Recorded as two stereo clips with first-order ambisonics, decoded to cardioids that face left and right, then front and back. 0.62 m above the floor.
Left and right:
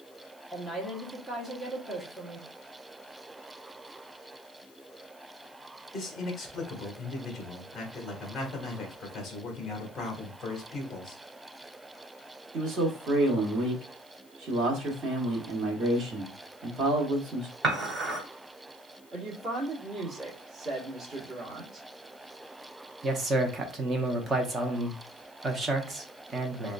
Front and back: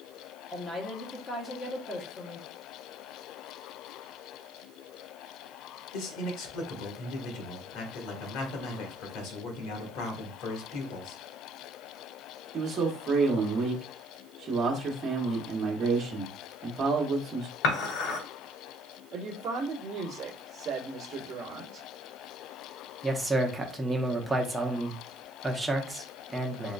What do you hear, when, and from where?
0.5 s a woman speaking: 20° right, 0.9 m
5.9 s a man speaking: 20° left, 1.3 m
12.5 s a man speaking: 125° right, 1.2 m
17.6 s dishes clattering: 20° right, 1.8 m
19.1 s a woman speaking: 135° right, 1.1 m
23.0 s a man speaking: 110° right, 0.6 m